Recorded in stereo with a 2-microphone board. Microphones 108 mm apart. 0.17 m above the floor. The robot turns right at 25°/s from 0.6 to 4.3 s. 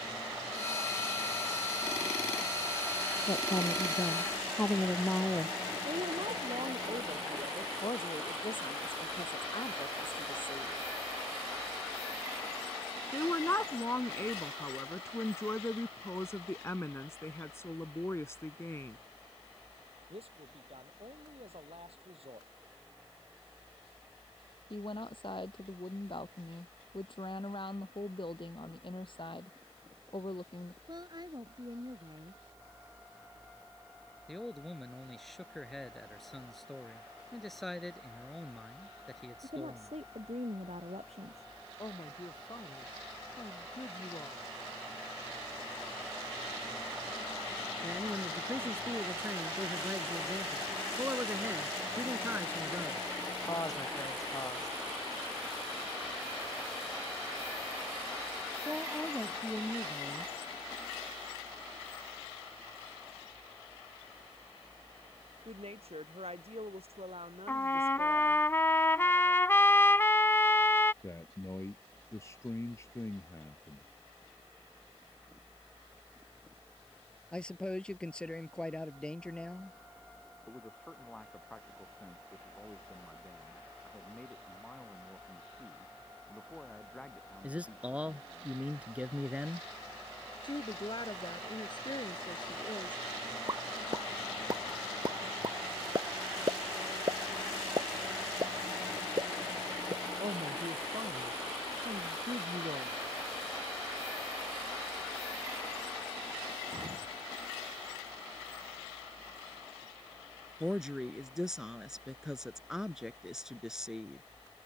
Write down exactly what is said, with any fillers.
What comment was that? Having an admirer. Well, you might long over to it or do it business because its object is to deceive. They were not long able, however, to enjoy the repose of the eminence they had so laboriously gained. This will be done only as a last resort. He went outside to the wooden balcony, which ran around the whole building on the inner side, overlooking... Well, I won't be in your way. The old woman only shook her head at her son's story, and decided in her own mind that he had I stolen. I cannot sleep for dreaming about eruptions. Oh, my dear father, how good you are. And when the decreasing speed of the train gave his legs the advantage, Fuller was ahead, shooting cars from the road. Pause, my friends, pause. Well, I won't be in your way. Good-natured, her ideal was to allow none to despair. That night, a strange thing happened. I suppose you consider him quite out of danger now? But with a certain lack of practical sense, which has always been my bane, I had made it a mile or more from the sea, and before I had dragged it down... Is this all you mean to give me, then? She would be glad of that, inexperienced as she is. Oh, my dear father, how good you are. Forgery is dishonest because its object is to deceive.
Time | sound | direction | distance
3.3 | a woman speaking | 40° left (ahead or behind) | ?
5.8 | a woman speaking | 65° right (ahead or behind) | ?
7.8 | a woman speaking | 50° left (ahead or behind) | ?
13.1 | a woman speaking | 25° left (ahead or behind) | ?
20.1 | a man speaking | 65° right (ahead or behind) | ?
24.7 | a woman speaking | 50° left (ahead or behind) | ?
30.9 | a woman speaking | 40° right (ahead or behind) | ?
34.3 | a man speaking | centre (ahead or behind) | ?
39.4 | a woman speaking | 75° right (ahead or behind) | ?
41.8 | a man speaking | 40° left (ahead or behind) | ?
47.8 | a man speaking | 20° right (ahead or behind) | ?
53.5 | a man speaking | 35° left (ahead or behind) | ?
58.6 | a woman speaking | centre (ahead or behind) | ?
65.5 | a woman speaking | 65° right (ahead or behind) | ?
67.5 | a trumpet | 20° left (ahead or behind) | ?
71.0 | a man speaking | 25° left (ahead or behind) | ?
77.3 | a man speaking | 5° left (ahead or behind) | ?
80.5 | a man speaking | 5° left (ahead or behind) | ?
87.4 | a man speaking | 15° right (ahead or behind) | ?
90.4 | a woman speaking | 45° left (ahead or behind) | ?
93.5 | a pop | 40° right (ahead or behind) | ?
100.2 | a man speaking | 60° right (ahead or behind) | ?
106.7 | an explosion | 65° right (ahead or behind) | ?
110.6 | a woman speaking | 5° right (ahead or behind) | ?